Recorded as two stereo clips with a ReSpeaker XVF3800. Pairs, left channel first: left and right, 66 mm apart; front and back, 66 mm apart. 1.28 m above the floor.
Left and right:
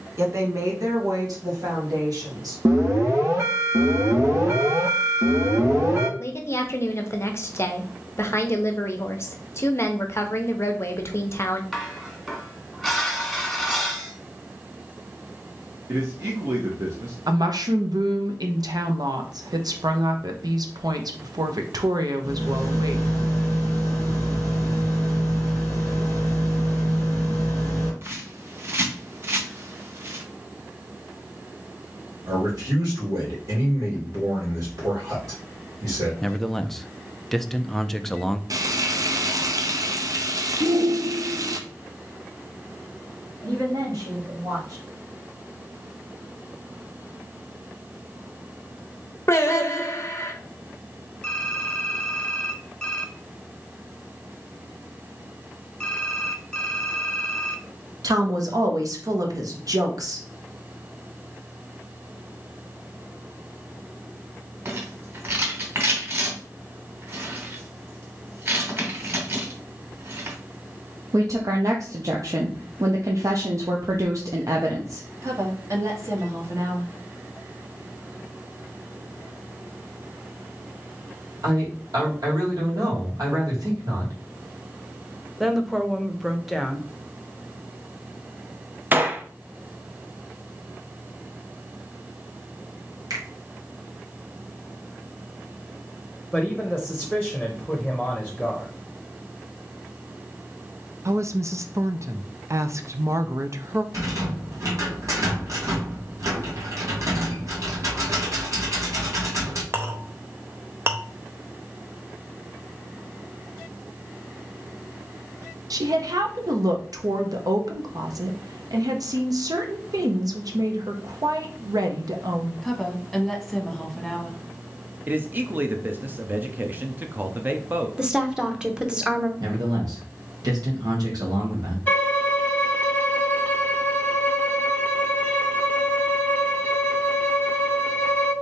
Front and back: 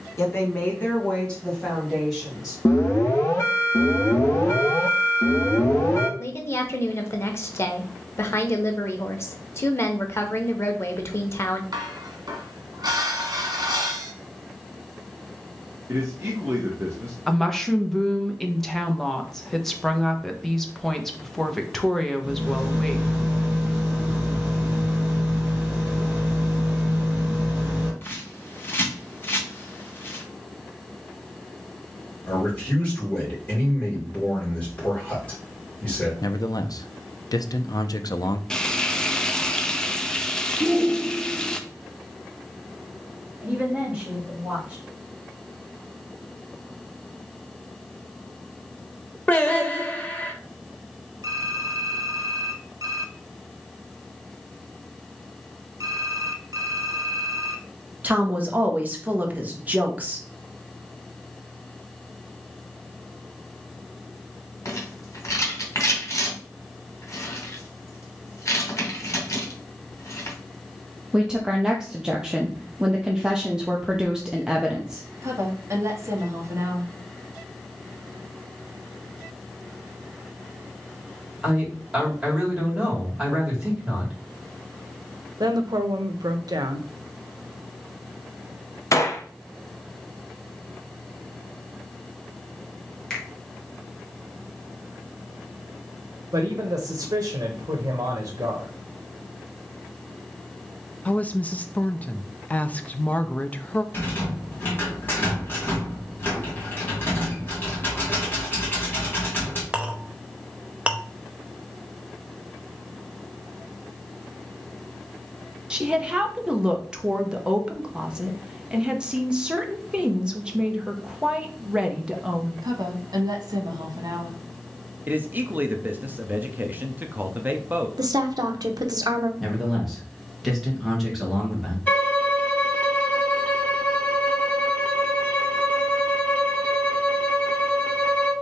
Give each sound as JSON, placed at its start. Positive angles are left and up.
{"t": 0.2, "sound": "a woman speaking", "azimuth_deg": -45, "distance_m": 1.7}
{"t": 2.6, "sound": "an alarm", "azimuth_deg": -45, "distance_m": 1.2}
{"t": 6.2, "sound": "a woman speaking", "azimuth_deg": 45, "distance_m": 0.9}
{"t": 11.7, "sound": "dishes clattering", "azimuth_deg": 180, "distance_m": 1.5}
{"t": 15.9, "sound": "a man speaking", "azimuth_deg": -125, "distance_m": 1.1}
{"t": 17.3, "sound": "a woman speaking", "azimuth_deg": -85, "distance_m": 0.9}
{"t": 22.2, "sound": "a rattle", "azimuth_deg": -100, "distance_m": 3.0}
{"t": 28.0, "sound": "a bird", "azimuth_deg": -50, "distance_m": 1.0}
{"t": 32.3, "sound": "a man speaking", "azimuth_deg": -65, "distance_m": 2.5}
{"t": 36.2, "sound": "a man speaking", "azimuth_deg": 5, "distance_m": 0.5}
{"t": 38.5, "sound": "frying", "azimuth_deg": -80, "distance_m": 0.6}
{"t": 40.6, "sound": "a shout", "azimuth_deg": -110, "distance_m": 0.8}
{"t": 43.4, "sound": "a woman speaking", "azimuth_deg": -105, "distance_m": 2.5}
{"t": 49.3, "sound": "singing", "azimuth_deg": 60, "distance_m": 0.8}
{"t": 51.2, "sound": "typing on a keyboard", "azimuth_deg": 165, "distance_m": 0.7}
{"t": 58.0, "sound": "a woman speaking", "azimuth_deg": -115, "distance_m": 1.1}
{"t": 64.7, "sound": "a rattle", "azimuth_deg": -40, "distance_m": 3.0}
{"t": 71.1, "sound": "a woman speaking", "azimuth_deg": -100, "distance_m": 0.7}
{"t": 75.2, "sound": "a woman speaking", "azimuth_deg": -130, "distance_m": 1.4}
{"t": 81.4, "sound": "a man speaking", "azimuth_deg": -100, "distance_m": 2.5}
{"t": 85.4, "sound": "a woman speaking", "azimuth_deg": 180, "distance_m": 0.8}
{"t": 88.9, "sound": "a gunshot", "azimuth_deg": -30, "distance_m": 0.7}
{"t": 93.1, "sound": "a finger snap", "azimuth_deg": -75, "distance_m": 1.9}
{"t": 96.3, "sound": "a man speaking", "azimuth_deg": 175, "distance_m": 0.9}
{"t": 101.0, "sound": "a woman speaking", "azimuth_deg": -65, "distance_m": 0.5}
{"t": 103.9, "sound": "a rattle", "azimuth_deg": -55, "distance_m": 1.8}
{"t": 109.7, "sound": "a clink", "azimuth_deg": -115, "distance_m": 0.6}
{"t": 115.7, "sound": "a woman speaking", "azimuth_deg": -100, "distance_m": 0.9}
{"t": 122.6, "sound": "a woman speaking", "azimuth_deg": 175, "distance_m": 1.2}
{"t": 125.1, "sound": "a man speaking", "azimuth_deg": -130, "distance_m": 0.6}
{"t": 128.0, "sound": "a woman speaking", "azimuth_deg": -165, "distance_m": 0.9}
{"t": 129.4, "sound": "a man speaking", "azimuth_deg": -90, "distance_m": 1.9}
{"t": 131.9, "sound": "a violin", "azimuth_deg": 45, "distance_m": 0.9}